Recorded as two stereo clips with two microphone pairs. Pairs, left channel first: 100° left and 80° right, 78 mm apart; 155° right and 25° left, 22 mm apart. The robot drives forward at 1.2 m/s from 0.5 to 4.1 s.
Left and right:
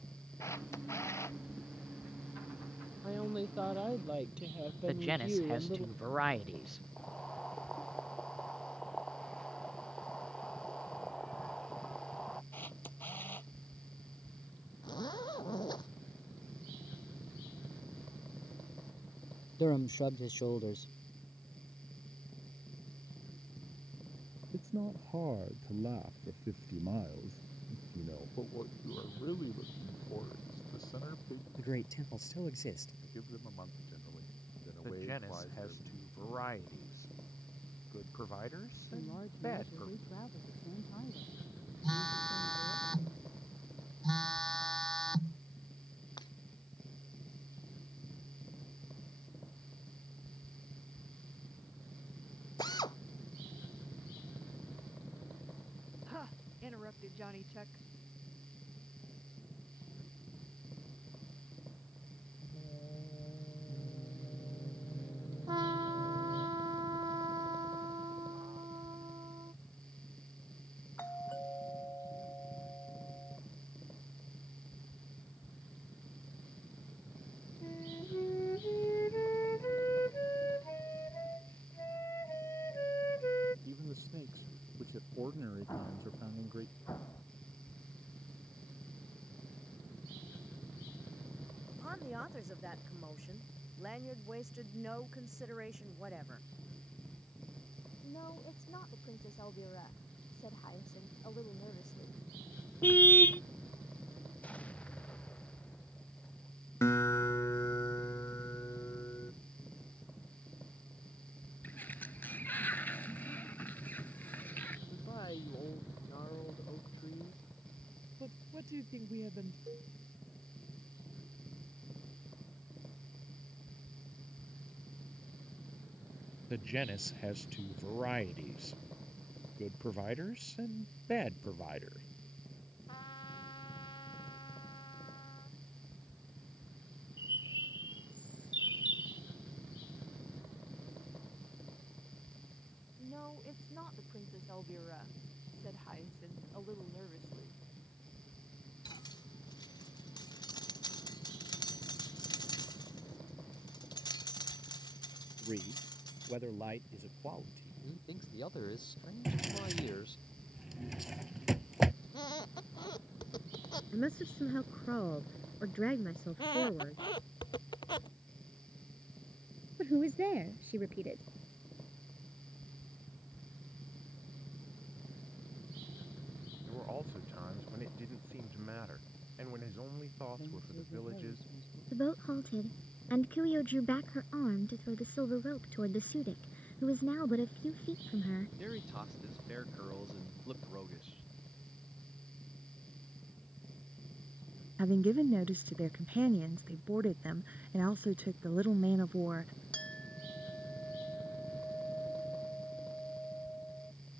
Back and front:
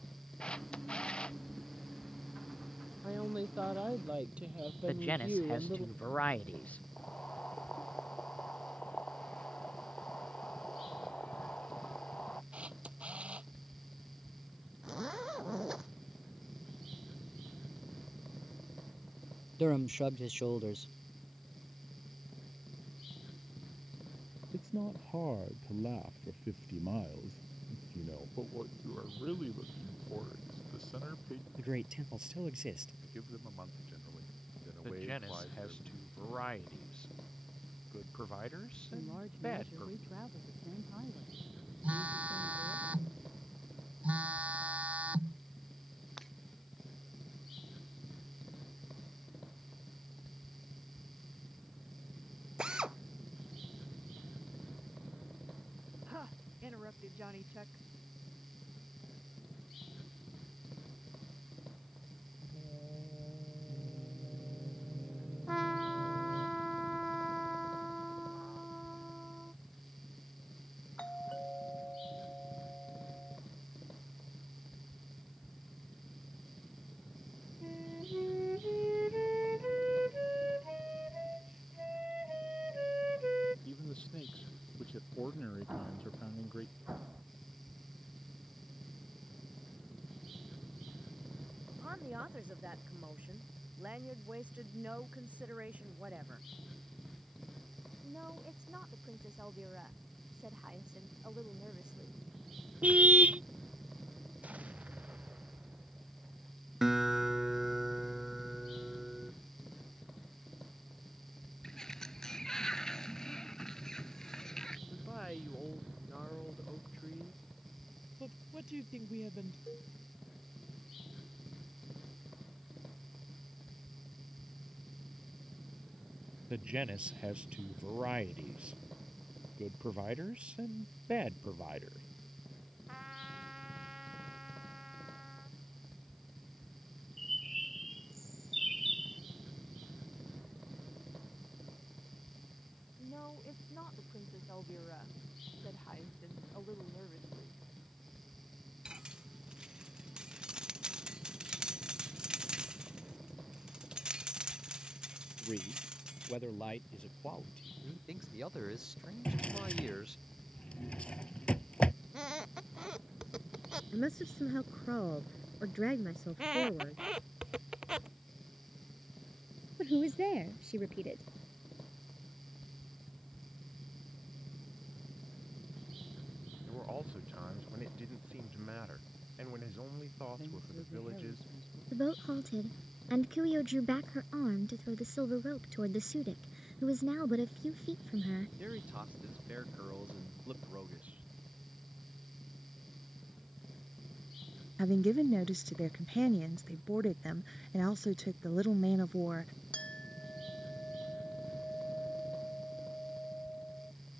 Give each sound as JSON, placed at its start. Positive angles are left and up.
{"t": 0.4, "sound": "a camera shutter", "azimuth_deg": 155}
{"t": 3.0, "sound": "a woman speaking", "azimuth_deg": 0}
{"t": 4.9, "sound": "a man speaking", "azimuth_deg": -165}
{"t": 7.0, "sound": "boiling", "azimuth_deg": -175}
{"t": 12.5, "sound": "a camera shutter", "azimuth_deg": 40}
{"t": 14.8, "sound": "a zipper", "azimuth_deg": 90}
{"t": 19.6, "sound": "a man speaking", "azimuth_deg": 100}
{"t": 24.5, "sound": "a man speaking", "azimuth_deg": -55}
{"t": 28.4, "sound": "a man speaking", "azimuth_deg": 130}
{"t": 31.6, "sound": "a man speaking", "azimuth_deg": 75}
{"t": 33.0, "sound": "a man speaking", "azimuth_deg": 70}
{"t": 34.8, "sound": "a man speaking", "azimuth_deg": 150}
{"t": 38.9, "sound": "a woman speaking", "azimuth_deg": 75}
{"t": 41.8, "sound": "a phone buzzing", "azimuth_deg": 20}
{"t": 46.2, "sound": "breaking glass", "azimuth_deg": 125}
{"t": 52.6, "sound": "a drill", "azimuth_deg": 75}
{"t": 56.1, "sound": "a woman speaking", "azimuth_deg": 5}
{"t": 62.4, "sound": "singing", "azimuth_deg": 110}
{"t": 65.5, "sound": "a trumpet", "azimuth_deg": -60}
{"t": 71.0, "sound": "a doorbell", "azimuth_deg": 165}
{"t": 77.6, "sound": "a flute", "azimuth_deg": 60}
{"t": 83.7, "sound": "a man speaking", "azimuth_deg": -120}
{"t": 85.7, "sound": "an explosion", "azimuth_deg": 50}
{"t": 91.7, "sound": "a woman speaking", "azimuth_deg": 5}
{"t": 98.0, "sound": "a woman speaking", "azimuth_deg": 70}
{"t": 102.8, "sound": "a car horn", "azimuth_deg": 35}
{"t": 104.4, "sound": "an explosion", "azimuth_deg": 30}
{"t": 106.8, "sound": "a guitar", "azimuth_deg": 95}
{"t": 111.6, "sound": "a sliding door", "azimuth_deg": 155}
{"t": 114.9, "sound": "a woman speaking", "azimuth_deg": 125}
{"t": 118.2, "sound": "a woman speaking", "azimuth_deg": -40}
{"t": 119.7, "sound": "a cowbell", "azimuth_deg": -115}
{"t": 126.5, "sound": "a man speaking", "azimuth_deg": 15}
{"t": 132.9, "sound": "a trumpet", "azimuth_deg": 90}
{"t": 137.2, "sound": "a bird", "azimuth_deg": 120}
{"t": 143.0, "sound": "a woman speaking", "azimuth_deg": -170}
{"t": 148.8, "sound": "cutlery clinking", "azimuth_deg": 75}
{"t": 155.4, "sound": "a man speaking", "azimuth_deg": -125}
{"t": 157.8, "sound": "a man speaking", "azimuth_deg": 90}
{"t": 159.2, "sound": "a drawer", "azimuth_deg": -160}
{"t": 162.0, "sound": "a squeak", "azimuth_deg": 85}
{"t": 163.9, "sound": "a woman speaking", "azimuth_deg": 160}
{"t": 166.3, "sound": "a squeak", "azimuth_deg": 85}
{"t": 169.8, "sound": "a woman speaking", "azimuth_deg": -20}
{"t": 176.7, "sound": "a man speaking", "azimuth_deg": -15}
{"t": 180.4, "sound": "a woman speaking", "azimuth_deg": 110}
{"t": 181.9, "sound": "a woman speaking", "azimuth_deg": 85}
{"t": 188.6, "sound": "a man speaking", "azimuth_deg": 5}
{"t": 194.8, "sound": "a woman speaking", "azimuth_deg": -75}
{"t": 199.7, "sound": "a clink", "azimuth_deg": 175}